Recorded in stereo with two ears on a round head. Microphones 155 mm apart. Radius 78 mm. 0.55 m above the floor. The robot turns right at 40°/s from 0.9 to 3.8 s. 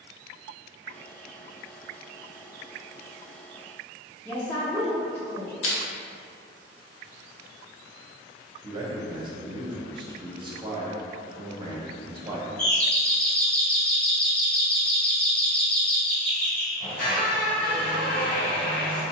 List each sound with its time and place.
4.2 s a woman speaking: 15° left (ahead or behind), 0.8 m
5.6 s crushing: 75° left (ahead or behind), 1.2 m
8.6 s a man speaking: 30° right (ahead or behind), 0.9 m
12.6 s a doorbell: 5° left (ahead or behind), 1.1 m
16.8 s a squeak: 65° left (ahead or behind), 1.7 m